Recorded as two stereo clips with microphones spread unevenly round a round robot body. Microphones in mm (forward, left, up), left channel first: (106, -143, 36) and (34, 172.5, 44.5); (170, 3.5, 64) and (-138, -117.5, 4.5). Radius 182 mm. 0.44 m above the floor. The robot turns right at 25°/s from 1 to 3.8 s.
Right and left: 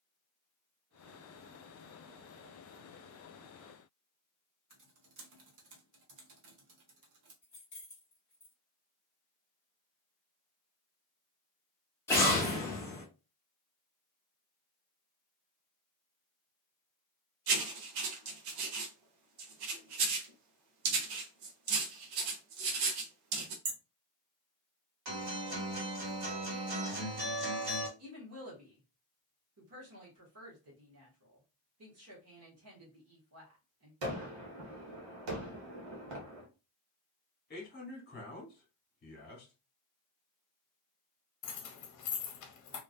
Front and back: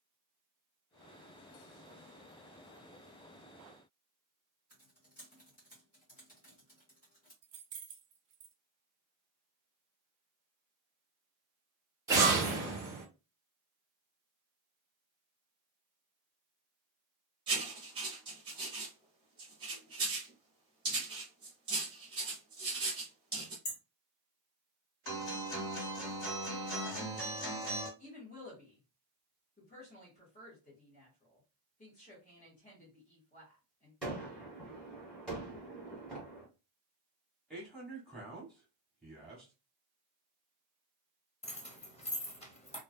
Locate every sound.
4.7 s typing on a keyboard: 90° left, 0.9 m
7.4 s keys jangling: 160° right, 0.6 m
12.1 s an explosion: 140° right, 0.8 m
17.5 s writing: 125° left, 0.6 m
23.6 s hammering: 75° left, 0.7 m
25.1 s a guitar: 80° left, 1.7 m
28.0 s a woman speaking: 90° left, 1.1 m
34.0 s a gunshot: 110° left, 1.0 m
37.5 s a man speaking: 85° right, 1.4 m
41.4 s keys jangling: 55° right, 0.8 m